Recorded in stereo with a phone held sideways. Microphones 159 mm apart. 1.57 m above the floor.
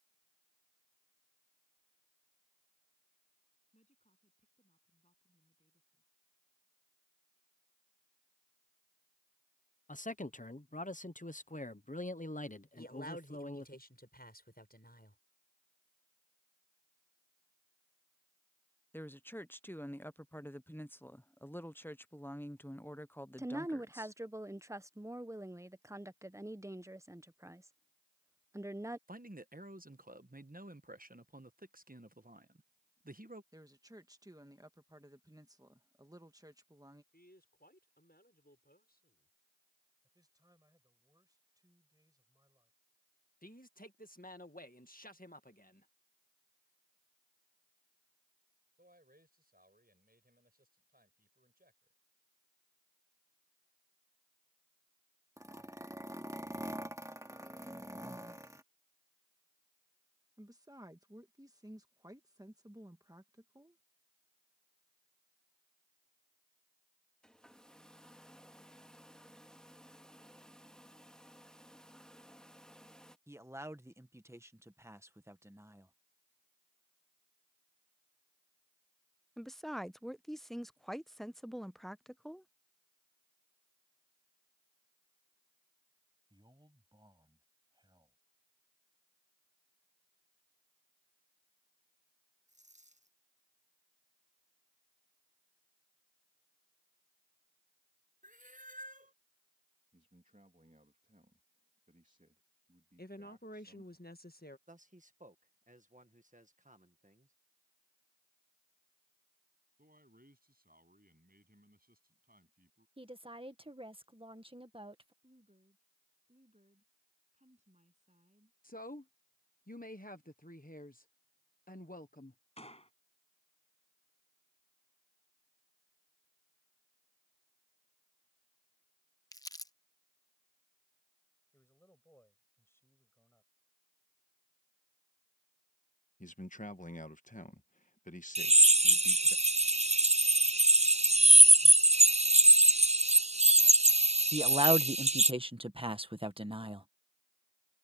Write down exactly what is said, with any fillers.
Nojikov had picked them up and bought them in the day before. A second turn brought us into a square brilliantly lighted and overflowing with... He allowed the imputation to pass without denial. There was a church, too, on the upper part of the peninsula, a little church belonging to an order called the Dunkards. To none would Hasdrubal entrust more willingly the conduct of any dangerous enterprise. Under none... Finding that arrows and club made no impression upon the thick skin of the lion, the hero... There was a church, too, on the upper part of the peninsula, a little church belonging... He is quite a manageable person. At this time, I had the worst two days of my life. Please take this man away and shut him up again. So I raised his salary and made him an assistant timekeeper in Checker. And besides, weren't these things quite sensible and practical? He allowed the imputation to pass without denial. And besides, weren't these things quite sensible and practical? The old bond held. He's been traveling out of town, but he said he would be... If an operation someday. was necessary... Thus he spoke, as one who says common things. So I raised his salary and made him an assistant timekeeper. He decided to risk launching a boat. Bluebird, Bluebird, come to my side. So, you may have the three hairs, and welcome. He was a little boy, and she was grown up. He's been traveling out of town, but he said he would be back. He allowed the imputation to pass without denial.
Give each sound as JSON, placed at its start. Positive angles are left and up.
{"t": 3.7, "sound": "a woman speaking", "side_deg": 50}
{"t": 9.9, "sound": "a man speaking", "side_deg": 55}
{"t": 12.8, "sound": "a man speaking", "side_deg": 75}
{"t": 18.9, "sound": "a woman speaking", "side_deg": 15}
{"t": 23.4, "sound": "a woman speaking", "side_deg": -20}
{"t": 29.1, "sound": "a man speaking", "side_deg": -65}
{"t": 33.5, "sound": "a woman speaking", "side_deg": -25}
{"t": 37.1, "sound": "a man speaking", "side_deg": 80}
{"t": 40.0, "sound": "a man speaking", "side_deg": -25}
{"t": 43.4, "sound": "a man speaking", "side_deg": 65}
{"t": 48.8, "sound": "a man speaking", "side_deg": -75}
{"t": 55.4, "sound": "a zipper", "side_deg": -20}
{"t": 60.4, "sound": "a woman speaking", "side_deg": -25}
{"t": 67.2, "sound": "a hair dryer", "side_deg": 5}
{"t": 73.3, "sound": "a man speaking", "side_deg": -15}
{"t": 79.4, "sound": "a woman speaking", "side_deg": 0}
{"t": 86.3, "sound": "a man speaking", "side_deg": -30}
{"t": 92.5, "sound": "a dropped coin", "side_deg": -50}
{"t": 98.2, "sound": "a cat meowing", "side_deg": -60}
{"t": 99.9, "sound": "a man speaking", "side_deg": -55}
{"t": 103.0, "sound": "a woman speaking", "side_deg": 80}
{"t": 104.7, "sound": "a man speaking", "side_deg": -55}
{"t": 109.8, "sound": "a man speaking", "side_deg": -70}
{"t": 113.0, "sound": "a woman speaking", "side_deg": -35}
{"t": 115.2, "sound": "a woman speaking", "side_deg": -50}
{"t": 118.6, "sound": "a woman speaking", "side_deg": 65}
{"t": 122.6, "sound": "a gunshot", "side_deg": 40}
{"t": 129.3, "sound": "crumpling", "side_deg": 25}
{"t": 131.5, "sound": "a man speaking", "side_deg": 15}
{"t": 136.2, "sound": "a man speaking", "side_deg": 55}
{"t": 138.3, "sound": "a drill", "side_deg": -45}
{"t": 144.3, "sound": "a man speaking", "side_deg": -35}